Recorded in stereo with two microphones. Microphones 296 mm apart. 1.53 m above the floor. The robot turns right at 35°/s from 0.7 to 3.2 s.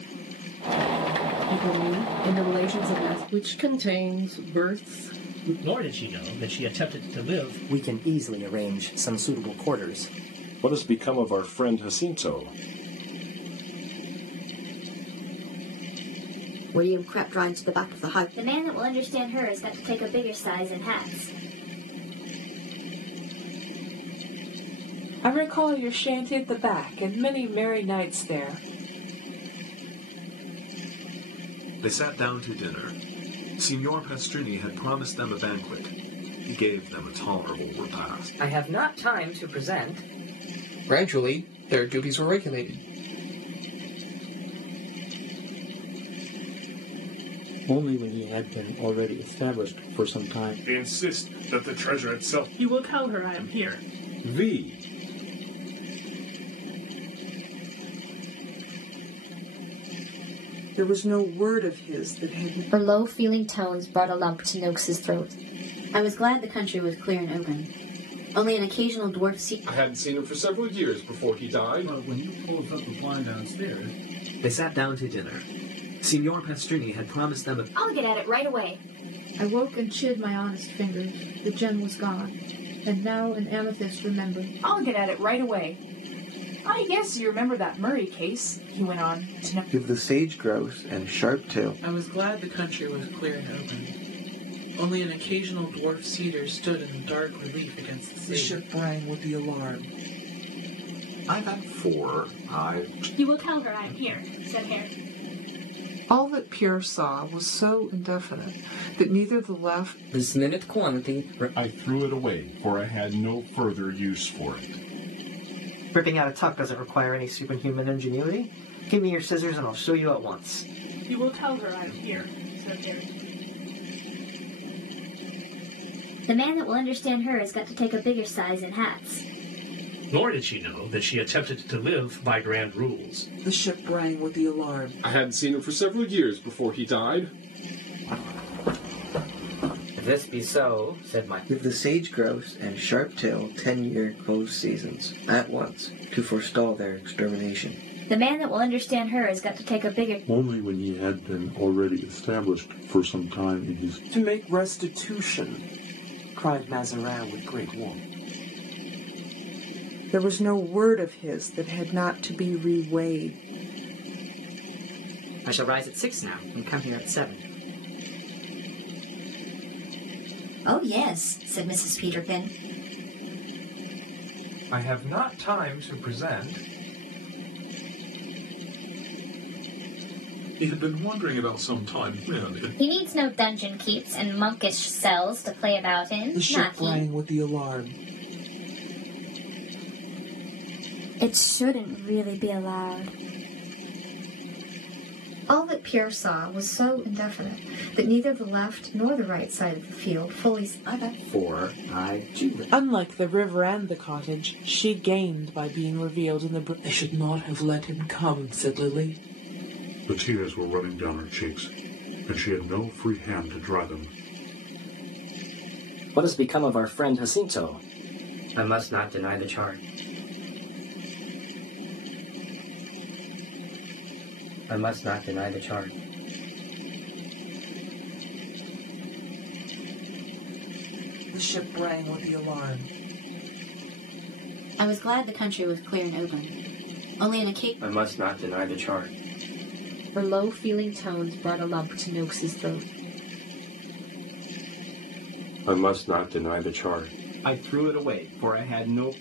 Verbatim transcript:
in the relations of mass, which contains births. Nor did she know that she attempted to live. We can easily arrange some suitable quarters. What has become of our friend Jacinto? William crept round to the back of the house. The man that will understand her has got to take a bigger size in hats. I recall your shanty at the back and many merry nights there. They sat down to dinner. Signor Pastrini had promised them a banquet. He gave them a tolerable repast. I have not time to present. Gradually, their duties were regulated. Only when he had been already established for some time. They insist that the treasure itself... He will tell her I am here. V. There was no word of his that had... Her low, feeling tones brought a lump to Noakes's throat. I was glad the country was clear and open. Only an occasional dwarf sea... I hadn't seen him for several years before he died. Well, when you pulled up the blind downstairs... They sat down to dinner. Signor Pastrini had promised them a... I'll get at it right away. I woke and chid my honest fingers. The gem was gone. And now an amethyst remembered. I'll get at it right away. I guess you remember that Murray case, he went on to know. Give the sage grouse and sharp tail. I was glad the country was clear and open. Only an occasional dwarf cedar stood in dark relief against the sea. The ship rang with the alarm. I've had four. I... You will tell her I am here, said Hare. All that Pierre saw was so indefinite that neither the left... This minute quantity... I threw it away, for I had no further use for it. Ripping out a tuck doesn't require any superhuman ingenuity. Give me your scissors and I'll show you at once. You will tell her I am here, said Hare. The man that will understand her has got to take a bigger size in hats. Nor did she know that she attempted to live by grand rules. The ship rang with the alarm. I hadn't seen him for several years before he died. If this be so, said Mike. Give the sage grouse and sharp tail ten-year close seasons at once to forestall their extermination. The man that will understand her has got to take a bigger... Only when he had been already established for some time in his... To make restitution, cried Mazarin with great warmth. There was no word of his that had not to be reweighed. I shall rise at six now and come here at seven. Oh, yes, said Missus Peterkin. I have not time to present. He had been wondering about some time when... He needs no dungeon keeps and monkish cells to play about in. The ship rang with the alarm. It shouldn't really be allowed. All that Pierre saw was so indefinite that neither the left nor the right side of the field fully... I bet four, I two. Unlike the river and the cottage, she gained by being revealed in the... Br- I should not have let him come, said Lily. The tears were running down her cheeks, and she had no free hand to dry them. What has become of our friend Jacinto? I must not deny the charge. I must not deny the charge. The ship rang with the alarm. I was glad the country was clear and open. Only in a case... I must not deny the charge. Her low, feeling tones brought a lump to Noakes's throat. I must not deny the charge. I threw it away, for I had no...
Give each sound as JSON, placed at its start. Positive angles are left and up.
{"t": 1.5, "sound": "a woman speaking", "azimuth_deg": 170, "distance_m": 1.7}
{"t": 3.3, "sound": "a woman speaking", "side_deg": -35, "distance_m": 0.5}
{"t": 5.6, "sound": "a man speaking", "side_deg": -45, "distance_m": 1.7}
{"t": 7.7, "sound": "a man speaking", "side_deg": -10, "distance_m": 0.6}
{"t": 10.6, "sound": "a man speaking", "side_deg": 25, "distance_m": 0.6}
{"t": 16.7, "sound": "a woman speaking", "side_deg": 55, "distance_m": 0.7}
{"t": 18.4, "sound": "a woman speaking", "side_deg": -45, "distance_m": 1.4}
{"t": 25.2, "sound": "a woman speaking", "side_deg": 20, "distance_m": 1.1}
{"t": 31.8, "sound": "a man speaking", "side_deg": 65, "distance_m": 0.7}
{"t": 38.4, "sound": "a man speaking", "side_deg": -35, "distance_m": 1.4}
{"t": 40.9, "sound": "a man speaking", "side_deg": 30, "distance_m": 0.9}
{"t": 47.7, "sound": "a man speaking", "side_deg": 20, "distance_m": 0.6}
{"t": 50.7, "sound": "a man speaking", "side_deg": -40, "distance_m": 0.8}
{"t": 52.6, "sound": "a woman speaking", "side_deg": -50, "distance_m": 0.7}
{"t": 54.2, "sound": "a man speaking", "side_deg": 40, "distance_m": 0.6}
{"t": 60.8, "sound": "a woman speaking", "side_deg": -55, "distance_m": 1.5}
{"t": 62.7, "sound": "a woman speaking", "side_deg": -10, "distance_m": 0.8}
{"t": 65.9, "sound": "a woman speaking", "side_deg": -10, "distance_m": 1.1}
{"t": 69.7, "sound": "a man speaking", "side_deg": -45, "distance_m": 1.3}
{"t": 71.8, "sound": "a man speaking", "side_deg": -40, "distance_m": 1.7}
{"t": 74.4, "sound": "a man speaking", "side_deg": 45, "distance_m": 0.7}
{"t": 77.8, "sound": "a woman speaking", "side_deg": -50, "distance_m": 1.6}
{"t": 79.4, "sound": "a woman speaking", "side_deg": -45, "distance_m": 0.6}
{"t": 84.6, "sound": "a woman speaking", "side_deg": -10, "distance_m": 1.1}
{"t": 89.7, "sound": "a man speaking", "side_deg": -5, "distance_m": 0.7}
{"t": 91.8, "sound": "a woman speaking", "side_deg": -40, "distance_m": 1.3}
{"t": 98.3, "sound": "a woman speaking", "side_deg": -35, "distance_m": 1.0}
{"t": 101.3, "sound": "a man speaking", "side_deg": -55, "distance_m": 1.0}
{"t": 103.2, "sound": "a woman speaking", "side_deg": 60, "distance_m": 0.7}
{"t": 106.1, "sound": "a woman speaking", "side_deg": -80, "distance_m": 0.6}
{"t": 110.1, "sound": "a man speaking", "side_deg": 35, "distance_m": 1.0}
{"t": 111.6, "sound": "a man speaking", "side_deg": 20, "distance_m": 1.5}
{"t": 116.0, "sound": "a man speaking", "side_deg": 75, "distance_m": 0.8}
{"t": 121.1, "sound": "a woman speaking", "side_deg": -35, "distance_m": 1.3}
{"t": 126.3, "sound": "a woman speaking", "side_deg": 40, "distance_m": 0.6}
{"t": 130.1, "sound": "a man speaking", "side_deg": -35, "distance_m": 1.6}
{"t": 133.4, "sound": "a woman speaking", "side_deg": 50, "distance_m": 0.9}
{"t": 135.0, "sound": "a man speaking", "side_deg": -45, "distance_m": 1.6}
{"t": 138.1, "sound": "footsteps", "side_deg": 15, "distance_m": 1.8}
{"t": 140.0, "sound": "a man speaking", "side_deg": -50, "distance_m": 1.3}
{"t": 141.5, "sound": "a man speaking", "side_deg": -40, "distance_m": 0.9}
{"t": 148.1, "sound": "a woman speaking", "side_deg": -30, "distance_m": 1.1}
{"t": 150.3, "sound": "a man speaking", "side_deg": 20, "distance_m": 0.6}
{"t": 154.1, "sound": "a woman speaking", "side_deg": 10, "distance_m": 0.8}
{"t": 160.1, "sound": "a woman speaking", "side_deg": -5, "distance_m": 0.5}
{"t": 165.5, "sound": "a man speaking", "side_deg": -55, "distance_m": 0.7}
{"t": 170.7, "sound": "a woman speaking", "side_deg": -40, "distance_m": 1.7}
{"t": 174.7, "sound": "a man speaking", "side_deg": -35, "distance_m": 1.6}
{"t": 180.6, "sound": "a man speaking", "side_deg": -55, "distance_m": 1.0}
{"t": 182.8, "sound": "a woman speaking", "side_deg": 5, "distance_m": 1.4}
{"t": 186.3, "sound": "a woman speaking", "side_deg": -25, "distance_m": 0.8}
{"t": 191.2, "sound": "a woman speaking", "side_deg": 10, "distance_m": 0.5}
{"t": 195.5, "sound": "a woman speaking", "side_deg": -45, "distance_m": 1.4}
{"t": 200.8, "sound": "a man speaking", "side_deg": 30, "distance_m": 1.3}
{"t": 202.7, "sound": "a woman speaking", "side_deg": -20, "distance_m": 0.6}
{"t": 206.8, "sound": "a woman speaking", "side_deg": -25, "distance_m": 1.3}
{"t": 210.1, "sound": "a man speaking", "side_deg": 45, "distance_m": 1.1}
{"t": 216.2, "sound": "a man speaking", "side_deg": 15, "distance_m": 0.7}
{"t": 218.6, "sound": "a man speaking", "side_deg": -60, "distance_m": 1.1}
{"t": 224.7, "sound": "a man speaking", "side_deg": 10, "distance_m": 1.4}
{"t": 231.3, "sound": "a woman speaking", "side_deg": -35, "distance_m": 1.5}
{"t": 234.8, "sound": "a woman speaking", "side_deg": -65, "distance_m": 0.9}
{"t": 237.8, "sound": "a man speaking", "side_deg": -25, "distance_m": 1.1}
{"t": 240.2, "sound": "a woman speaking", "side_deg": -15, "distance_m": 0.7}
{"t": 245.7, "sound": "a man speaking", "side_deg": 20, "distance_m": 0.8}
{"t": 247.4, "sound": "a man speaking", "side_deg": -75, "distance_m": 0.6}